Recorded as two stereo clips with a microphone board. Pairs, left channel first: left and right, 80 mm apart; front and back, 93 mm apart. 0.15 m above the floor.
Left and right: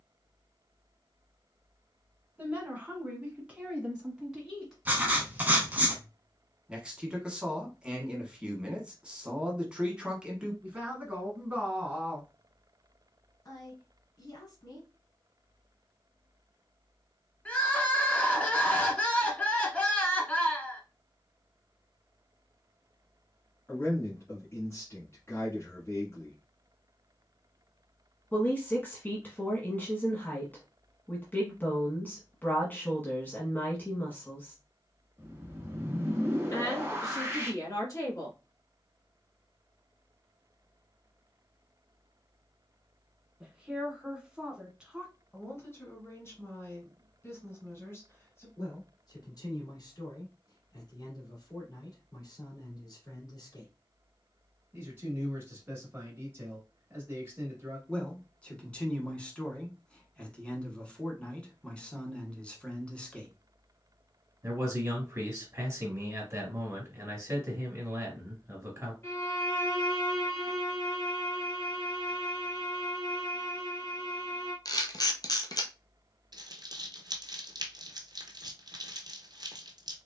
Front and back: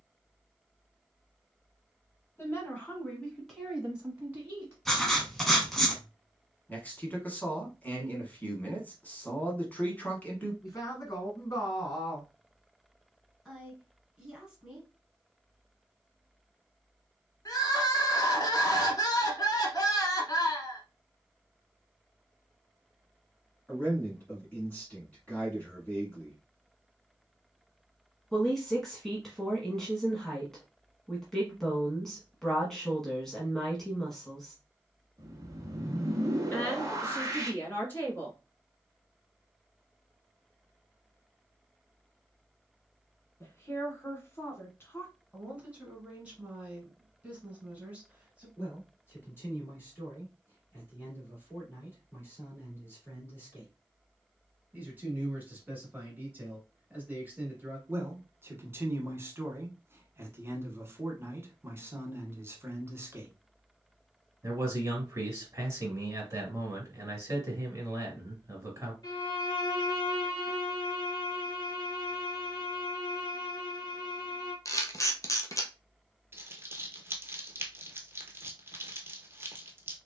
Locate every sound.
2.4 s a woman speaking: 40° right, 1.5 m; by 4.8 s 175° right, 1.4 m
4.8 s writing: 85° right, 1.0 m
6.7 s a man speaking: 35° right, 1.2 m
10.6 s a man speaking: 25° right, 1.6 m
13.4 s a woman speaking: 100° left, 2 m
17.4 s crying: 25° left, 1.1 m
23.7 s a man speaking: 65° left, 1.9 m
28.3 s a woman speaking: 80° left, 1.1 m
35.2 s a whoosh: 140° right, 1.1 m
36.5 s a woman speaking: 60° left, 2.0 m
43.4 s a woman speaking: 20° right, 1.2 m
45.3 s a woman speaking: 115° left, 1.8 m
48.6 s a man speaking: 60° left, 2.5 m
54.7 s a man speaking: 125° right, 1.6 m
57.9 s a man speaking: 155° left, 1.1 m
64.4 s a man speaking: 135° right, 1.7 m
69.0 s a violin: 40° left, 1.8 m
74.7 s a camera shutter: 55° left, 0.8 m
76.3 s crumpling: 115° right, 1.0 m